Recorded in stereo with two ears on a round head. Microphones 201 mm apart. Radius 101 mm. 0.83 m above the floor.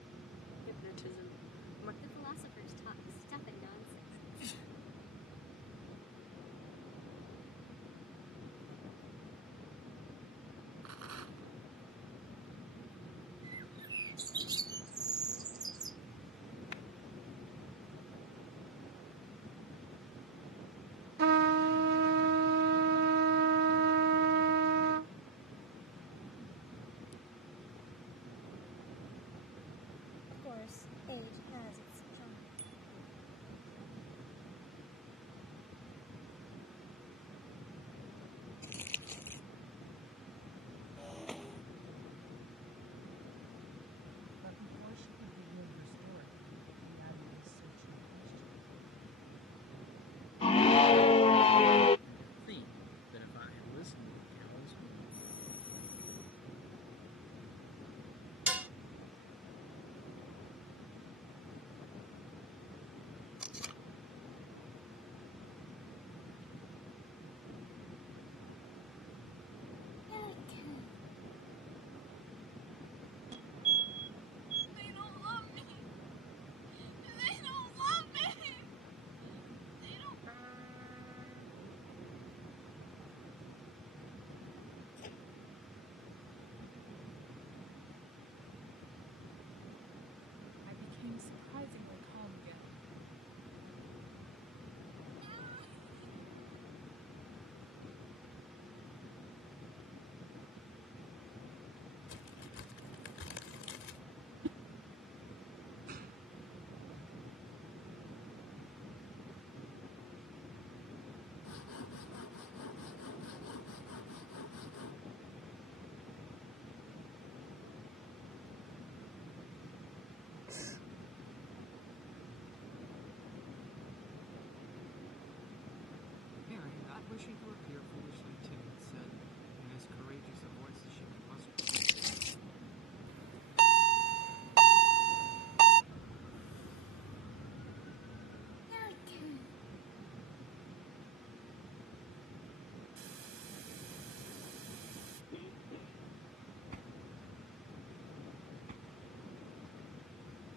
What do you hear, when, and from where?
0.7 s a woman speaking: 65° left (ahead or behind)
2.0 s a woman speaking: 40° left (ahead or behind)
4.1 s a sneeze: 55° left (ahead or behind)
10.8 s a rattle: 75° right (ahead or behind)
13.4 s a bird: 15° right (ahead or behind)
16.7 s a clap: 30° left (ahead or behind)
21.2 s a trumpet: 45° right (ahead or behind)
27.1 s a ringtone: 30° left (ahead or behind)
30.3 s a woman speaking: 15° left (ahead or behind)
32.6 s a bicycle bell: 30° right (ahead or behind)
38.6 s crumpling: 10° left (ahead or behind)
41.0 s breaking glass: centre (ahead or behind)
44.4 s a woman speaking: 60° right (ahead or behind)
50.4 s a scream: 25° left (ahead or behind)
52.1 s a man speaking: 50° left (ahead or behind)
55.1 s a doorbell: 25° left (ahead or behind)
58.5 s dishes clattering: 10° right (ahead or behind)
63.4 s tape being pulled: 5° right (ahead or behind)
70.1 s a child speaking: 20° left (ahead or behind)
73.3 s a fire alarm: 30° right (ahead or behind)
74.8 s crying: 65° right (ahead or behind)
80.3 s a trumpet: 10° right (ahead or behind)
85.0 s a microwave: 35° left (ahead or behind)
90.7 s a woman speaking: 50° right (ahead or behind)
95.2 s laughter: 25° right (ahead or behind)
102.1 s a crack: 60° left (ahead or behind)
104.4 s a whoosh: 55° right (ahead or behind)
105.9 s a gunshot: 40° right (ahead or behind)
111.4 s sawing: 70° left (ahead or behind)
120.5 s breathing: 15° right (ahead or behind)
126.5 s a man speaking: centre (ahead or behind)
131.6 s crumpling: 25° left (ahead or behind)
133.1 s a bell: 50° right (ahead or behind)
135.9 s a siren: 65° left (ahead or behind); by 138.6 s 75° left (ahead or behind)
138.7 s a child speaking: 50° left (ahead or behind)
143.0 s a hiss: 60° right (ahead or behind)
145.3 s a cough: 30° left (ahead or behind)
146.7 s a drawer: 35° right (ahead or behind)